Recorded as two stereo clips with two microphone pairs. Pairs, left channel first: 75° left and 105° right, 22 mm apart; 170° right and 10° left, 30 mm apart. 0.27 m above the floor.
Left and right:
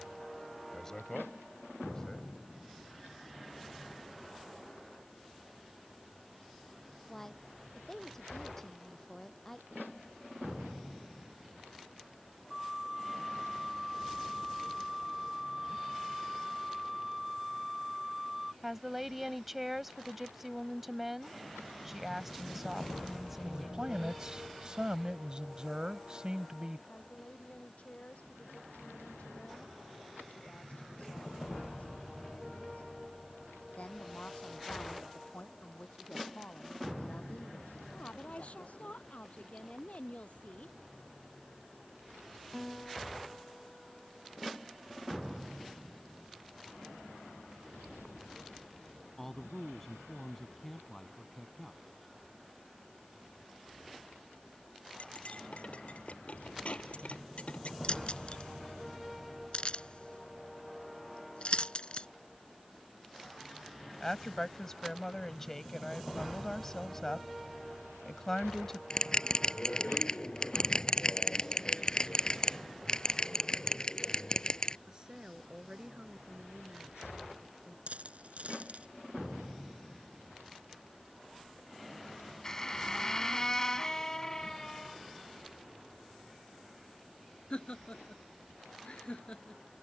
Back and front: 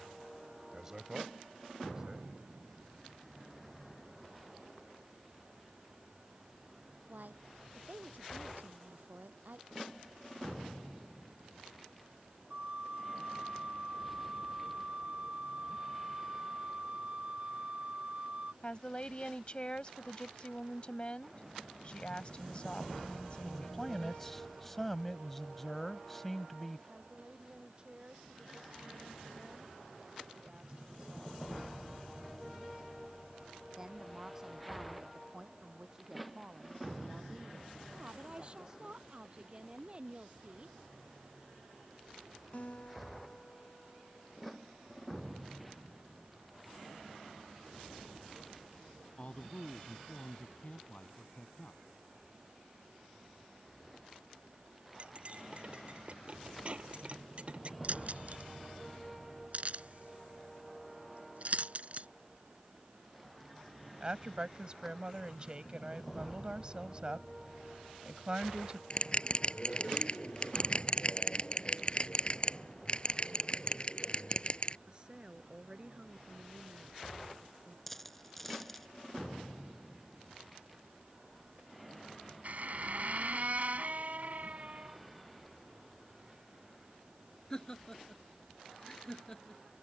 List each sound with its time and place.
0.7 s a man speaking: 45° left
7.1 s a woman speaking: 5° left
12.5 s a flute: 20° right
18.6 s a woman speaking: 175° right
23.4 s a man speaking: 95° right
26.9 s a woman speaking: 65° left
33.8 s a woman speaking: 75° left
37.9 s a woman speaking: 60° left
42.5 s a guitar: 155° left
49.2 s a man speaking: 150° left
55.0 s cutlery clinking: 55° left
57.8 s keys jangling: 45° left
64.0 s a woman speaking: 20° left
68.9 s a bell: 135° left
74.9 s a woman speaking: 50° right
77.9 s a dropped coin: 90° right
82.4 s a squeak: 15° left
87.5 s laughter: 120° left